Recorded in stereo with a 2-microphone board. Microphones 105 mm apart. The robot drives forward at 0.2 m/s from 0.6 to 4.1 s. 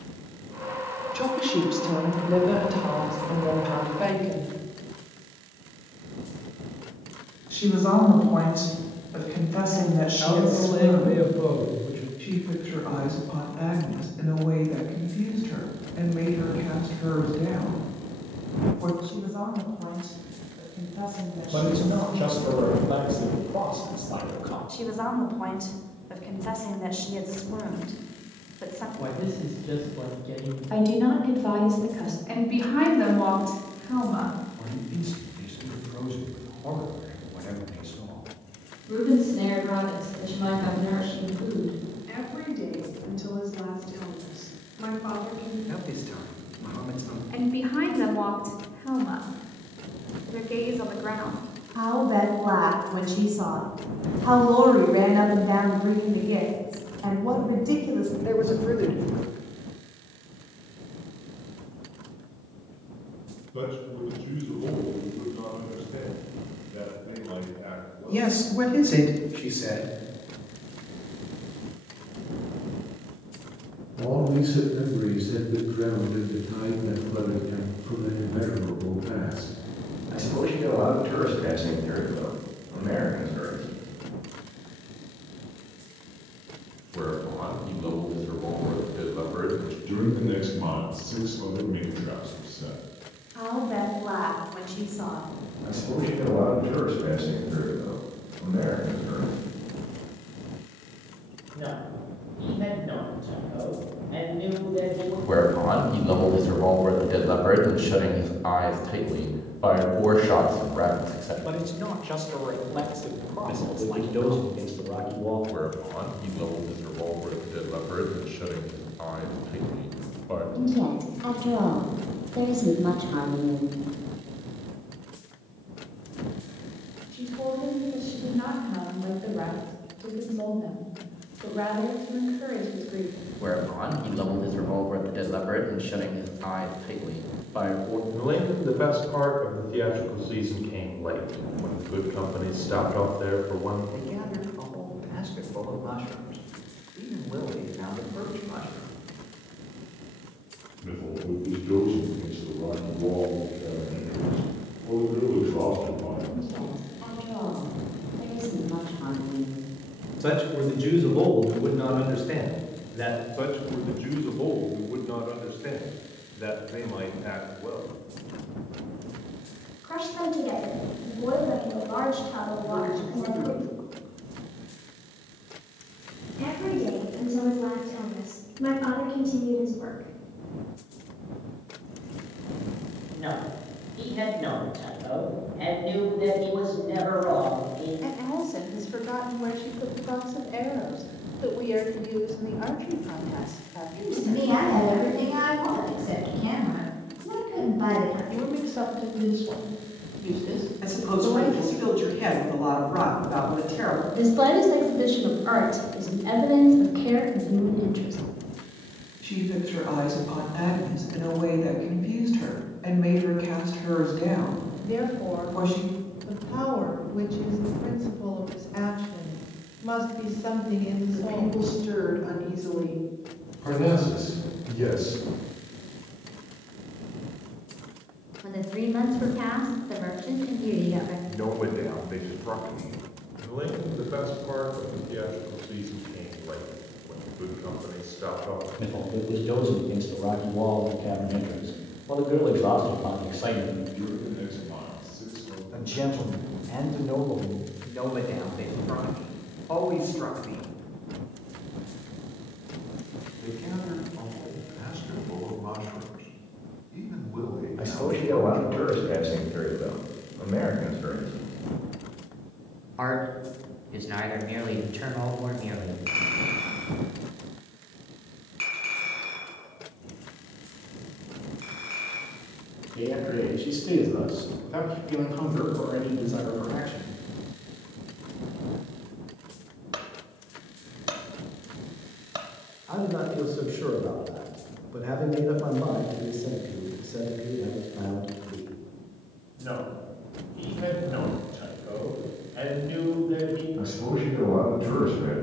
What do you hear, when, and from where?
1.1 s a woman speaking: 5° right (ahead or behind), 0.8 m
7.5 s a woman speaking: 20° left (ahead or behind), 1.8 m
10.2 s a man speaking: 25° left (ahead or behind), 1.4 m
12.2 s a woman speaking: 10° left (ahead or behind), 1.3 m
19.0 s a woman speaking: 55° right (ahead or behind), 1.9 m
21.5 s a man speaking: 55° right (ahead or behind), 1.6 m
24.7 s a woman speaking: 10° left (ahead or behind), 0.9 m
29.0 s a man speaking: 25° left (ahead or behind), 1.0 m
30.7 s a woman speaking: centre (ahead or behind), 1.8 m
32.3 s a woman speaking: 5° left (ahead or behind), 2.5 m
34.6 s a man speaking: 10° left (ahead or behind), 1.4 m
38.9 s a woman speaking: 35° left (ahead or behind), 2 m
42.1 s a woman speaking: 40° left (ahead or behind), 2 m
45.7 s a man speaking: 15° left (ahead or behind), 0.8 m
47.3 s a woman speaking: 20° left (ahead or behind), 0.8 m
51.8 s a woman speaking: 40° right (ahead or behind), 1.1 m
58.2 s a man speaking: 20° left (ahead or behind), 0.9 m
63.5 s a man speaking: 60° right (ahead or behind), 2.5 m
68.1 s a man speaking: 15° left (ahead or behind), 1.2 m
74.0 s a man speaking: 60° right (ahead or behind), 2.5 m
80.1 s a man speaking: 10° right (ahead or behind), 2.5 m
86.9 s a man speaking: 5° right (ahead or behind), 1.2 m
89.9 s a man speaking: 55° right (ahead or behind), 2.5 m
93.3 s a woman speaking: centre (ahead or behind), 2.0 m
95.6 s a man speaking: 35° right (ahead or behind), 1.7 m
101.5 s a man speaking: 30° right (ahead or behind), 1.5 m
105.3 s a man speaking: 35° left (ahead or behind), 1.5 m
111.4 s a man speaking: 5° left (ahead or behind), 0.9 m
113.5 s a man speaking: 5° right (ahead or behind), 0.9 m
115.5 s a man speaking: 5° left (ahead or behind), 0.8 m
120.5 s a woman speaking: 35° right (ahead or behind), 1.0 m
127.1 s a woman speaking: 25° right (ahead or behind), 1.5 m
133.4 s a man speaking: 15° left (ahead or behind), 1.0 m
138.1 s a man speaking: 15° left (ahead or behind), 1.0 m
143.9 s a man speaking: 15° right (ahead or behind), 1.3 m
150.8 s a man speaking: 10° right (ahead or behind), 2 m
156.3 s a woman speaking: 40° left (ahead or behind), 1.9 m
160.2 s a man speaking: 5° right (ahead or behind), 1.3 m
163.3 s a man speaking: 20° left (ahead or behind), 0.9 m
169.8 s a woman speaking: 35° left (ahead or behind), 2 m
172.6 s a man speaking: 35° left (ahead or behind), 1.5 m
176.4 s a woman speaking: 45° left (ahead or behind), 2.0 m
183.2 s a man speaking: 10° right (ahead or behind), 3 m
188.0 s a woman speaking: 30° left (ahead or behind), 1.0 m
194.0 s a woman speaking: 50° right (ahead or behind), 1.3 m
198.3 s a woman speaking: 20° right (ahead or behind), 1.1 m
200.8 s a man speaking: 20° left (ahead or behind), 2 m
204.1 s a woman speaking: 30° right (ahead or behind), 1.3 m
209.2 s a woman speaking: 35° left (ahead or behind), 2 m
214.8 s a woman speaking: 40° left (ahead or behind), 1.1 m
221.1 s a woman speaking: centre (ahead or behind), 2.0 m
223.6 s a man speaking: 35° left (ahead or behind), 1.9 m
228.4 s a woman speaking: 10° right (ahead or behind), 0.8 m
231.3 s a man speaking: 20° left (ahead or behind), 0.8 m
233.4 s a man speaking: 25° right (ahead or behind), 1.3 m
238.8 s a man speaking: 25° left (ahead or behind), 1.7 m
243.9 s a man speaking: 45° right (ahead or behind), 1.7 m
245.7 s a man speaking: 20° left (ahead or behind), 1.5 m
247.8 s a man speaking: 20° left (ahead or behind), 0.9 m
253.4 s a man speaking: 20° right (ahead or behind), 1.3 m
257.8 s a man speaking: 15° left (ahead or behind), 1.5 m
263.0 s a man speaking: 15° right (ahead or behind), 0.9 m
266.1 s a clink: 60° right (ahead or behind), 2.5 m
272.9 s a man speaking: 35° left (ahead or behind), 1.9 m
279.9 s a clunk: 45° right (ahead or behind), 0.6 m
282.9 s a man speaking: 20° right (ahead or behind), 1.0 m
289.6 s a man speaking: 25° right (ahead or behind), 1.6 m
293.8 s a man speaking: 50° right (ahead or behind), 1.2 m